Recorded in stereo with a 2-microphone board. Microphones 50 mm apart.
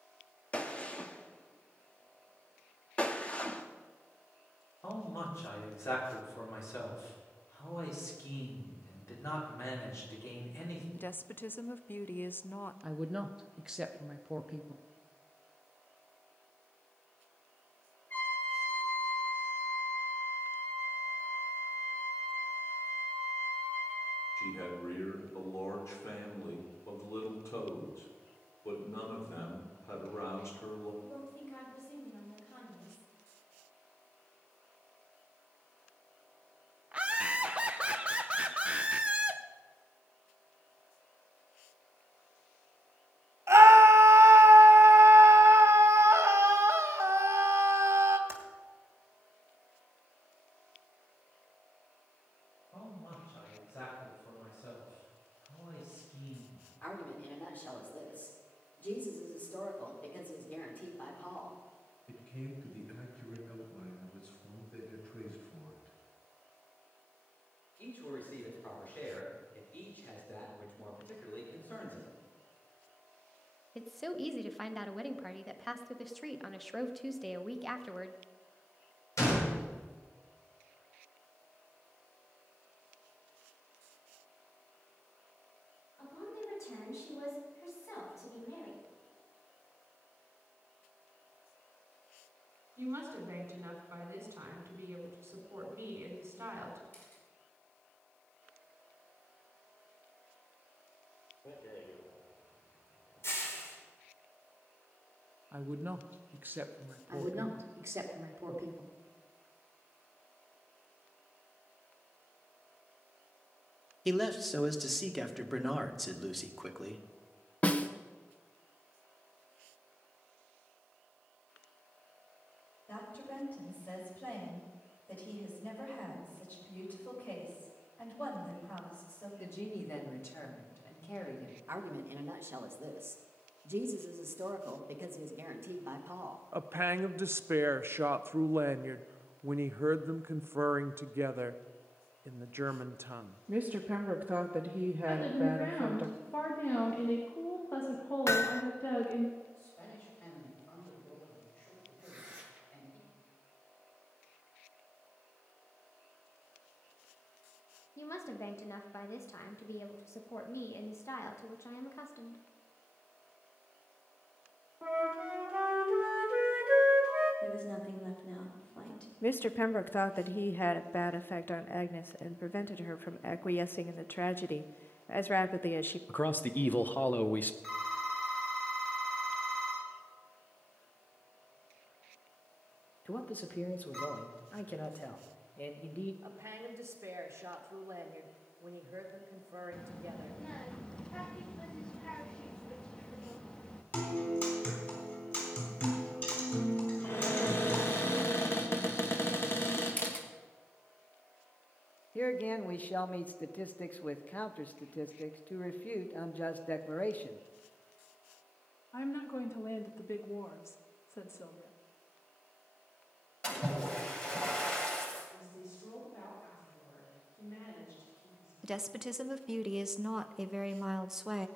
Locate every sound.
0.5 s a gunshot: 25° left (ahead or behind), 1.2 m
4.8 s a man speaking: 80° left, 4.5 m
10.9 s a woman speaking: 45° left (ahead or behind), 0.5 m
12.8 s a woman speaking: 15° right (ahead or behind), 0.8 m
18.1 s a trumpet: 45° left (ahead or behind), 8.5 m
24.4 s a man speaking: 85° left, 3.5 m
31.0 s a woman speaking: 60° left (ahead or behind), 6 m
36.9 s laughter: 25° right (ahead or behind), 0.7 m
43.5 s a scream: 70° right (ahead or behind), 1.5 m
48.3 s typing on a keyboard: 50° right (ahead or behind), 1.8 m
52.7 s a man speaking: 80° left, 6.5 m
56.8 s a woman speaking: 30° left (ahead or behind), 4.5 m
62.1 s a man speaking: 20° left (ahead or behind), 6.5 m
67.8 s a man speaking: 35° left (ahead or behind), 4 m
73.8 s a woman speaking: 5° left (ahead or behind), 1.0 m
79.2 s a door slam: 85° left, 5.5 m
86.0 s a woman speaking: 85° left, 8 m
92.8 s a woman speaking: 65° right (ahead or behind), 4.5 m
96.9 s a camera shutter: 45° left (ahead or behind), 4 m
101.5 s a rattle: 60° left (ahead or behind), 3 m
105.5 s a woman speaking: 45° right (ahead or behind), 1.0 m
107.1 s a woman speaking: 70° right (ahead or behind), 2 m
114.0 s a man speaking: 5° left (ahead or behind), 1.3 m
117.6 s a snare drum: 30° left (ahead or behind), 0.9 m
122.9 s a woman speaking: 35° left (ahead or behind), 7 m
129.4 s a woman speaking: 60° left (ahead or behind), 2.5 m
131.7 s a woman speaking: 55° right (ahead or behind), 1.6 m
136.5 s a woman speaking: 55° right (ahead or behind), 0.6 m
143.5 s a woman speaking: 35° right (ahead or behind), 0.9 m
145.1 s a woman speaking: 50° left (ahead or behind), 1.6 m
148.3 s hammering: 75° left (ahead or behind), 0.8 m
149.6 s a man speaking: 60° left (ahead or behind), 7 m
152.0 s tearing paper: 20° right (ahead or behind), 4.5 m
158.0 s a woman speaking: 70° left (ahead or behind), 1.1 m
164.8 s a flute: 20° right (ahead or behind), 2.5 m
167.4 s a woman speaking: 20° left (ahead or behind), 3 m
169.2 s a woman speaking: 45° left (ahead or behind), 0.6 m
176.1 s a man speaking: 35° left (ahead or behind), 0.8 m
177.6 s a phone ringing: 10° left (ahead or behind), 3 m
183.1 s a man speaking: 35° left (ahead or behind), 1.4 m
186.2 s a woman speaking: 70° right (ahead or behind), 2.5 m
189.7 s a child speaking: 15° left (ahead or behind), 1.0 m
193.9 s a guitar: 45° left (ahead or behind), 4 m
197.0 s a cupboard door: 55° left (ahead or behind), 1.7 m
200.0 s a camera shutter: 40° left (ahead or behind), 1.5 m
202.2 s a man speaking: 35° left (ahead or behind), 0.8 m
208.9 s a woman speaking: 75° left (ahead or behind), 1.3 m
213.4 s a splash: 20° left (ahead or behind), 7.5 m
215.3 s a woman speaking: 70° left (ahead or behind), 5 m
218.6 s a woman speaking: 5° right (ahead or behind), 0.7 m